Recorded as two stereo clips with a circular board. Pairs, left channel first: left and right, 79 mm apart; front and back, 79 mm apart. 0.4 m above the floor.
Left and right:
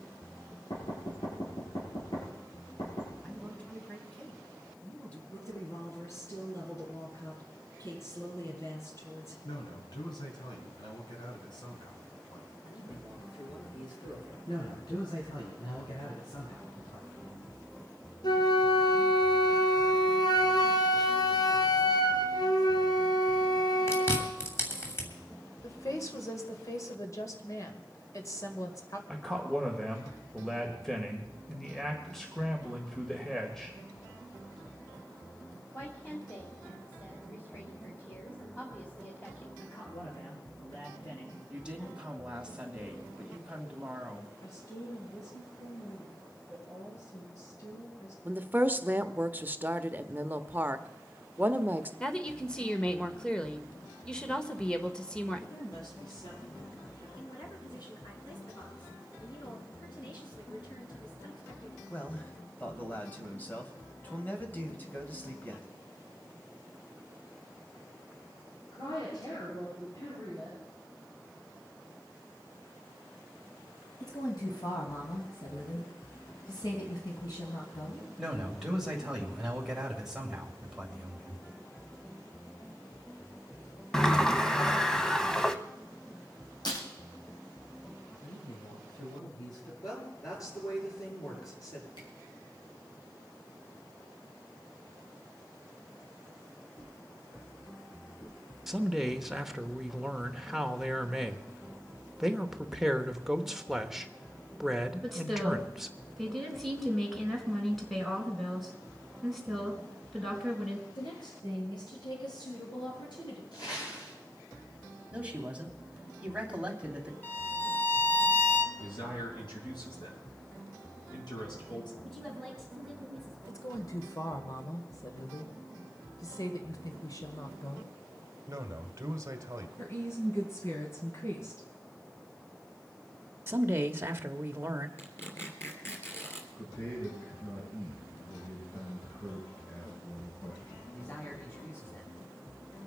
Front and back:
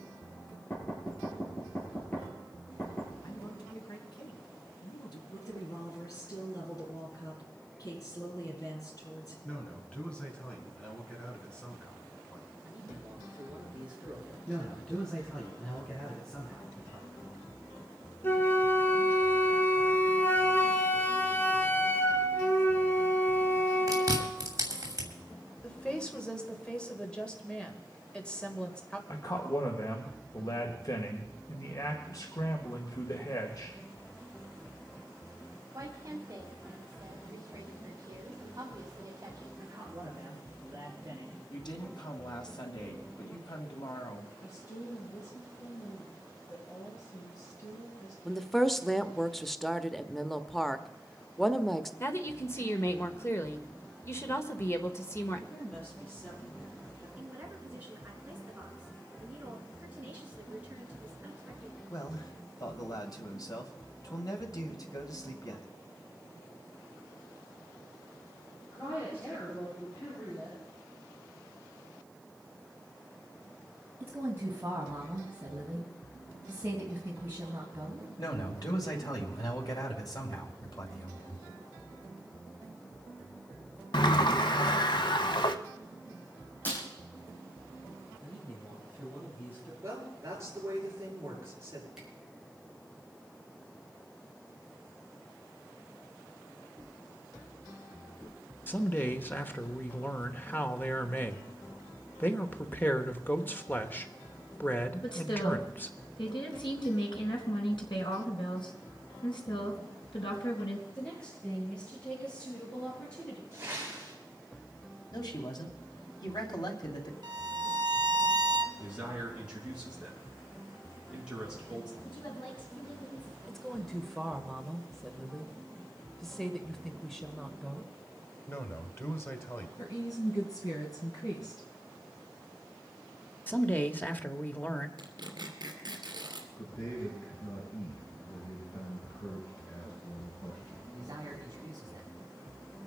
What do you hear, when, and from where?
0.7 s knocking: 65° left, 6.5 m
3.2 s a man speaking: 20° left, 3.5 m
5.3 s a woman speaking: 40° left, 10 m
9.4 s a man speaking: 75° left, 4.5 m
12.6 s a man speaking: 105° left, 7.5 m
14.5 s a man speaking: 80° left, 3.5 m
18.2 s a flute: 65° left, 1.6 m
23.9 s chewing: 140° left, 2.5 m
25.6 s a woman speaking: 75° left, 1.9 m
29.1 s a man speaking: 5° left, 2.0 m
35.7 s a woman speaking: 145° left, 2 m
39.6 s a man speaking: 125° left, 5 m
41.5 s a woman speaking: 15° right, 3 m
44.4 s a woman speaking: 50° left, 8 m
48.2 s a woman speaking: 85° right, 0.8 m
52.0 s a woman speaking: 20° left, 1.4 m
55.5 s a woman speaking: 70° left, 8.5 m
57.2 s a woman speaking: 110° left, 5.5 m
61.9 s a man speaking: 25° left, 2 m
68.7 s a woman speaking: 60° left, 9.5 m
74.0 s a woman speaking: 115° left, 2.5 m
78.2 s a man speaking: 5° right, 2.5 m
83.9 s a sliding door: 5° left, 1.0 m
86.7 s breaking glass: 65° left, 6 m
88.2 s a man speaking: 65° left, 7.5 m
89.8 s a woman speaking: 125° left, 6 m
92.0 s a camera shutter: 95° left, 5.5 m
96.8 s a whoosh: 80° left, 5.5 m
98.7 s a man speaking: 10° right, 1.0 m
105.0 s a woman speaking: 5° left, 4 m
111.0 s a woman speaking: 75° left, 8.5 m
113.5 s a whoosh: 120° left, 5.5 m
115.1 s a man speaking: 20° right, 2.5 m
117.2 s a violin: 155° left, 1.2 m
118.8 s a man speaking: 100° left, 6 m
122.0 s a woman speaking: 20° left, 3.5 m
123.5 s a woman speaking: 85° left, 1.3 m
128.5 s a man speaking: 50° right, 1.5 m
129.8 s a woman speaking: 35° left, 4.5 m
133.5 s a man speaking: 55° right, 1.0 m
135.0 s tearing paper: 150° left, 2.5 m
136.6 s a man speaking: 30° left, 6 m
140.9 s a man speaking: 140° left, 2.5 m